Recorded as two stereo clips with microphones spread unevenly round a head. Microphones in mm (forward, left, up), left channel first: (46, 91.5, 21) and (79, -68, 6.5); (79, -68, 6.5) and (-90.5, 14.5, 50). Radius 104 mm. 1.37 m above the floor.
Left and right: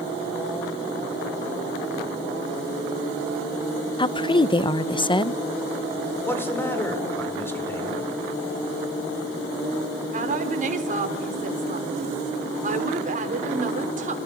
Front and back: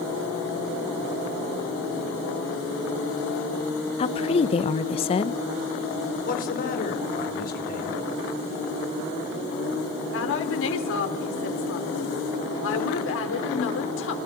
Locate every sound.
4.0 s a woman speaking: 40° left, 0.8 m
6.3 s a man speaking: 25° left, 4.5 m
10.1 s a woman speaking: 40° right, 4 m